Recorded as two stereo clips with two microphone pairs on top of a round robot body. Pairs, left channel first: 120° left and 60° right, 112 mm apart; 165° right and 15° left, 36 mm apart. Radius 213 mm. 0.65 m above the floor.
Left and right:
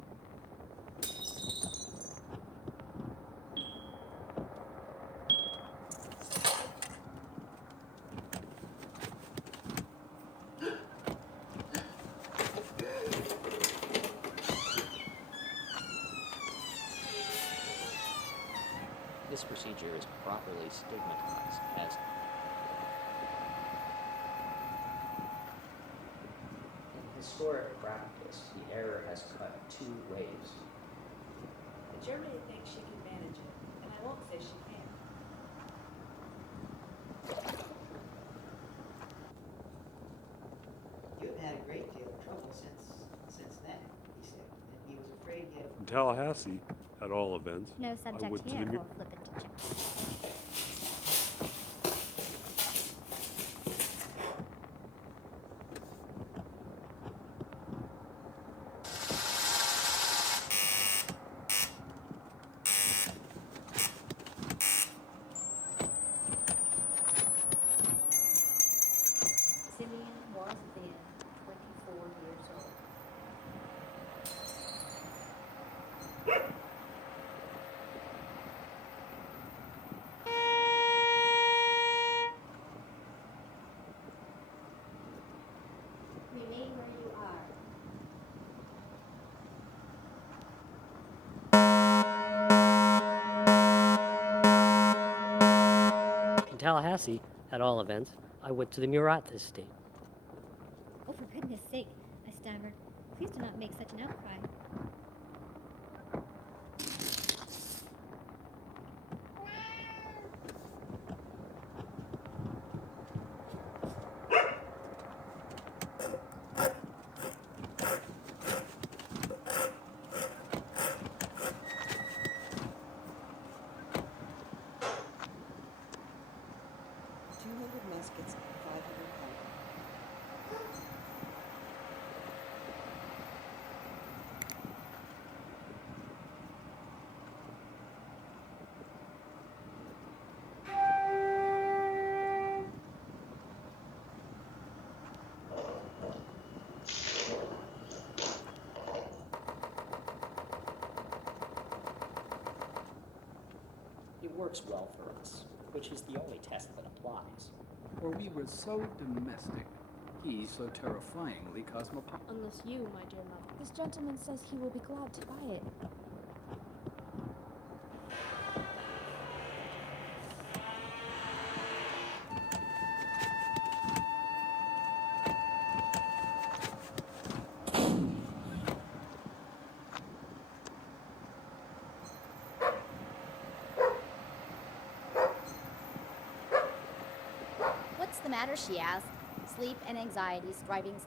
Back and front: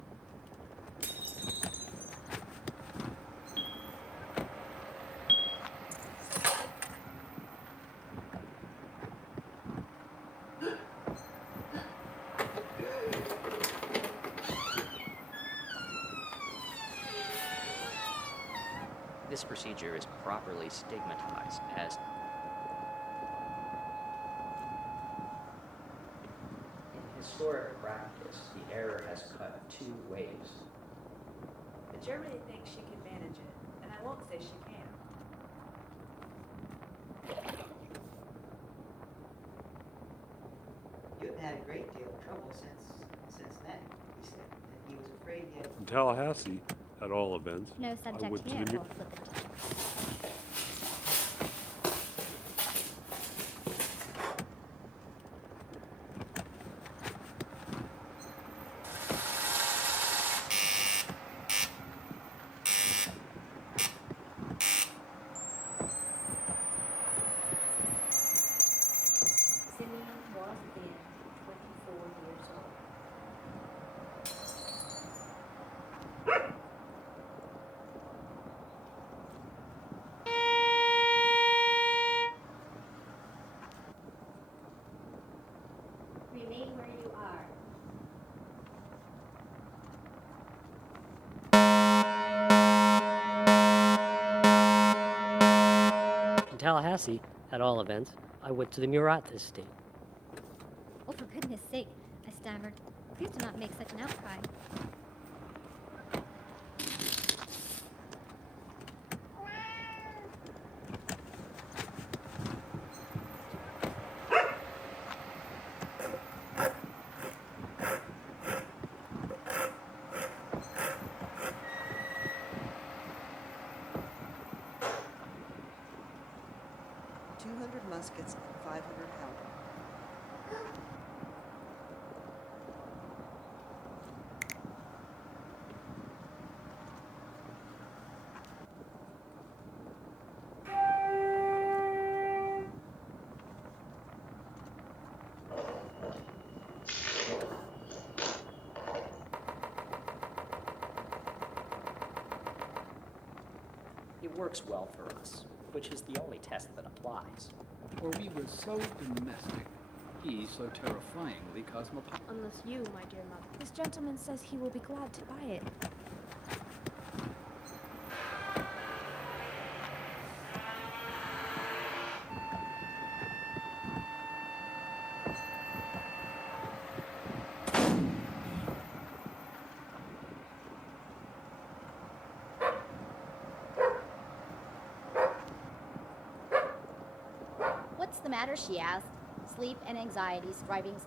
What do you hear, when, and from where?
1.0 s dishes clattering: 10° right, 1.2 m
3.6 s a bell: 115° right, 0.9 m
5.9 s cutlery clinking: 15° right, 4 m
10.6 s a gasp: 160° right, 6 m
12.4 s a squeak: 140° left, 1.0 m
19.3 s a man speaking: 75° right, 1.5 m
21.0 s a flute: 80° left, 1.3 m
26.9 s a man speaking: 65° left, 4.5 m
31.9 s a woman speaking: 90° left, 5.5 m
37.2 s a splash: 55° left, 0.9 m
41.2 s a man speaking: 115° left, 8 m
45.8 s a man speaking: 175° right, 0.7 m
47.8 s a woman speaking: straight behind, 1.2 m
49.6 s running footsteps: 150° left, 8.5 m; by 54.0 s 135° left, 3.5 m
54.1 s breathing: 75° right, 1.6 m
58.8 s a drill: 20° left, 8 m
60.5 s a doorbell: 65° left, 1.3 m
65.3 s a camera shutter: 90° left, 1.0 m
68.1 s a bell: 170° right, 3.5 m
69.7 s a woman speaking: 10° left, 5 m
74.2 s dishes clattering: 105° right, 3.5 m
76.3 s a dog barking: 40° right, 1.1 m
80.3 s a violin: 165° left, 0.6 m
86.3 s a woman speaking: 65° left, 7 m
91.5 s a fire alarm: 100° left, 1.7 m
96.5 s a man speaking: 15° left, 0.5 m
101.1 s a woman speaking: 65° right, 1.4 m
106.8 s scissors: 125° right, 1.9 m
109.3 s a cat meowing: 165° left, 0.5 m
112.0 s running footsteps: 125° right, 1.3 m; by 114.1 s 50° right, 2.5 m
114.3 s a dog barking: 100° left, 1.9 m
116.0 s sawing: 70° left, 0.9 m
121.6 s a squeak: 20° right, 4 m
124.8 s a gunshot: 150° right, 5 m
127.4 s a woman speaking: 85° right, 1.6 m
130.5 s a gasp: 145° left, 8.5 m
134.4 s a finger snap: 90° right, 0.7 m
140.7 s a flute: 20° left, 5 m
145.5 s a splash: 150° left, 8 m
149.3 s chopping: 65° left, 4.5 m
154.2 s a man speaking: 90° right, 2.5 m
158.0 s a man speaking: 55° left, 1.9 m
162.3 s a woman speaking: 150° left, 1.3 m
163.6 s a woman speaking: 65° right, 1.2 m
167.9 s a squeak: 130° left, 8.5 m
172.3 s a flute: 65° left, 9 m
177.6 s a gunshot: 100° right, 0.9 m
182.6 s a dog barking: 55° left, 1.8 m
188.0 s a woman speaking: 35° left, 1.2 m